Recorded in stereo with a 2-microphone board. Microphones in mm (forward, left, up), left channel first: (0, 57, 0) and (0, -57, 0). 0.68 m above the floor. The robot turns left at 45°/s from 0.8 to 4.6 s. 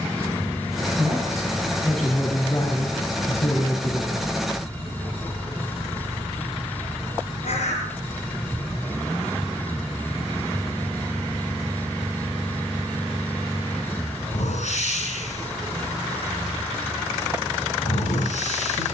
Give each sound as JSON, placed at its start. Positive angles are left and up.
{"t": 1.0, "sound": "a man speaking", "azimuth_deg": -140, "distance_m": 4.5}
{"t": 7.4, "sound": "a bird", "side_deg": 75, "distance_m": 8.5}
{"t": 14.3, "sound": "a whoosh", "side_deg": 85, "distance_m": 6.0}